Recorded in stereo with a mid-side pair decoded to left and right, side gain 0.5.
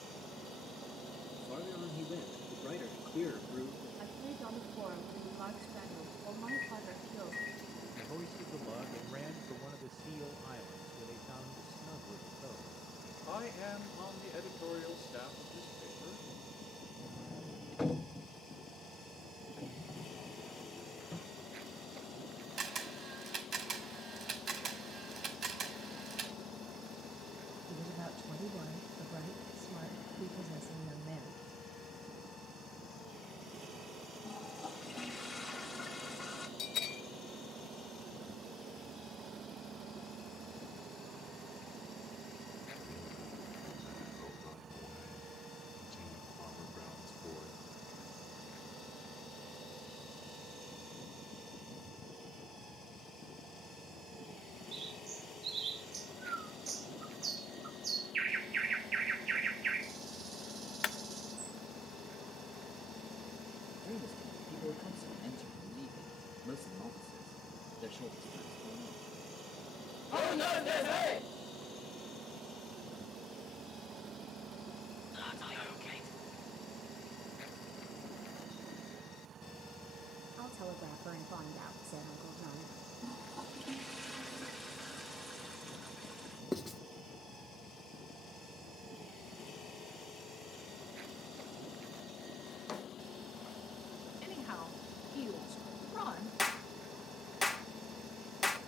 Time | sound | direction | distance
1.4 | a man speaking | 35° left | 1.8 m
4.0 | a woman speaking | 55° right | 1.3 m
6.5 | a microwave | 20° left | 2 m
8.0 | a man speaking | 10° right | 0.6 m
13.2 | a man speaking | 55° left | 1.6 m
17.0 | a sliding door | 15° left | 0.8 m
22.6 | a camera shutter | 55° right | 1.7 m
27.7 | a woman speaking | 25° right | 0.9 m
34.2 | a toilet flushing | 20° left | 2 m
36.6 | a bell | 60° left | 0.7 m
42.8 | a man speaking | 30° left | 2 m
54.7 | a bird | 50° right | 1.2 m
60.8 | a clap | 45° left | 0.6 m
63.8 | a man speaking | 25° left | 1.3 m
70.1 | a shout | 50° left | 1.0 m
75.1 | whispering | 30° left | 0.7 m
80.4 | a woman speaking | 70° right | 0.6 m
83.0 | a toilet flushing | 10° right | 1.0 m
86.5 | writing | 10° left | 1.0 m
92.5 | a drawer | 40° left | 0.5 m
94.2 | a woman speaking | 45° left | 1.6 m
96.4 | a clap | 15° left | 1.1 m